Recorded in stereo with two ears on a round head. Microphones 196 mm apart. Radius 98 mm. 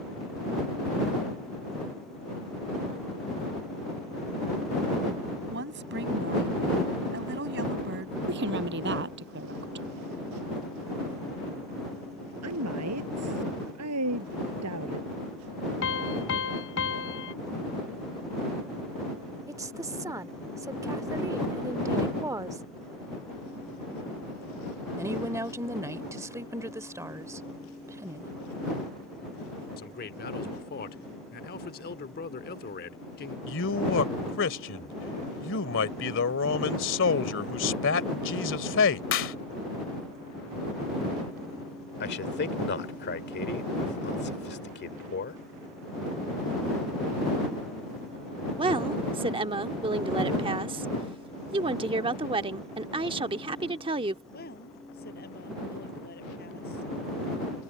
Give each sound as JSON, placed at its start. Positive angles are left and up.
{"t": 5.5, "sound": "a woman speaking", "side_deg": -55}
{"t": 8.3, "sound": "a woman speaking", "side_deg": -50}
{"t": 12.4, "sound": "a woman speaking", "side_deg": -85}
{"t": 15.8, "sound": "a piano", "side_deg": 65}
{"t": 19.5, "sound": "a woman speaking", "side_deg": -15}
{"t": 25.0, "sound": "a woman speaking", "side_deg": -15}
{"t": 29.8, "sound": "a man speaking", "side_deg": 45}
{"t": 33.5, "sound": "a man speaking", "side_deg": 60}
{"t": 39.1, "sound": "a clap", "side_deg": 65}
{"t": 42.0, "sound": "a man speaking", "side_deg": 50}
{"t": 48.6, "sound": "a woman speaking", "side_deg": -25}
{"t": 54.3, "sound": "a woman speaking", "side_deg": 45}